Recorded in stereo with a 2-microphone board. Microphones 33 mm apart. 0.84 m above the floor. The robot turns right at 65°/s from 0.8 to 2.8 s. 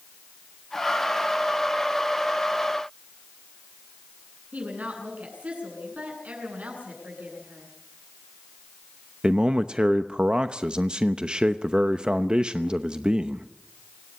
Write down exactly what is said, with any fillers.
He would not look at Cicely, but everyone else had forgiven her. A momentary paroxysm seemed to shake the very foundations of his being.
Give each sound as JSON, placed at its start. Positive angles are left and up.
{"t": 4.5, "sound": "a woman speaking", "side_deg": -60, "distance_m": 9.5}
{"t": 9.2, "sound": "a man speaking", "side_deg": -30, "distance_m": 0.8}